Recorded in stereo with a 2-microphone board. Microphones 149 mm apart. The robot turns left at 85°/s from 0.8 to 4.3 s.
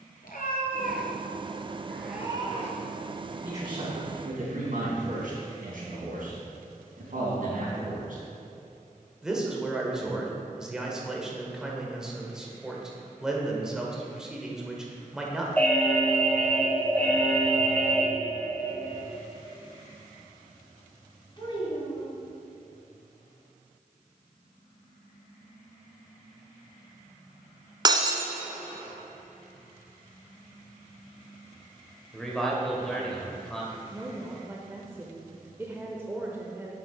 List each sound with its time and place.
0.2 s a cat meowing: 105° left, 1.5 m; by 3.0 s 75° right, 1.5 m
3.4 s a man speaking: 15° right, 3 m; by 8.2 s 90° right, 3 m
9.2 s a man speaking: 5° right (ahead or behind), 1.3 m
15.6 s an alarm: 10° left (ahead or behind), 1.1 m
21.4 s a child speaking: 35° left (ahead or behind), 2.5 m
27.9 s breaking glass: 30° right (ahead or behind), 1.0 m
32.1 s a man speaking: 5° left (ahead or behind), 1.7 m
33.9 s a woman speaking: 15° right (ahead or behind), 0.8 m